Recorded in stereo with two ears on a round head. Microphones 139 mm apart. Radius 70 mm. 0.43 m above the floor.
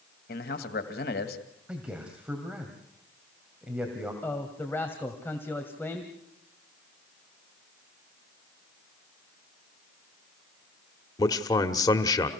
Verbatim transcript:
In the House of Representatives. I guess for bread. And yet the Oh, the rascal, Conceal explained. Much fine sunshine.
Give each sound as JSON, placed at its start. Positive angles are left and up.
{"t": 0.3, "sound": "a man speaking", "side_deg": 70, "distance_m": 2.0}
{"t": 1.7, "sound": "a man speaking", "side_deg": -5, "distance_m": 2.5}
{"t": 4.2, "sound": "a man speaking", "side_deg": 15, "distance_m": 1.9}
{"t": 11.2, "sound": "a man speaking", "side_deg": 25, "distance_m": 1.4}